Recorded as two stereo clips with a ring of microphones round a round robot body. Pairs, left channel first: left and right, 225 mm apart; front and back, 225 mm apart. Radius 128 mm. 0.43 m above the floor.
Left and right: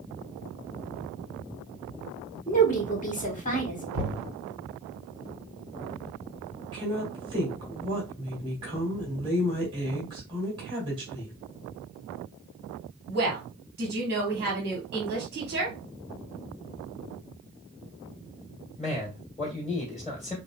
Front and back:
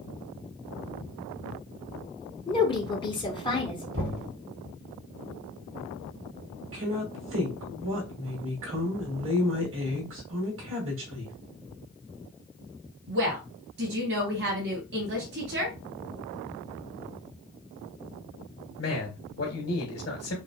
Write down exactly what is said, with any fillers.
Nobody will be so fine as... Cannot think what made me come and lay my eggs on a cabbage leaf. Well, did you know we have a new English teacher? Man, what you need is not simple.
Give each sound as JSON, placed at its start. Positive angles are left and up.
{"t": 2.5, "sound": "a woman speaking", "azimuth_deg": 60, "distance_m": 1.6}
{"t": 3.9, "sound": "knocking", "azimuth_deg": -135, "distance_m": 2.5}
{"t": 6.7, "sound": "a woman speaking", "azimuth_deg": -160, "distance_m": 2.5}
{"t": 13.1, "sound": "a woman speaking", "azimuth_deg": -140, "distance_m": 2.5}
{"t": 18.8, "sound": "a man speaking", "azimuth_deg": 35, "distance_m": 2.5}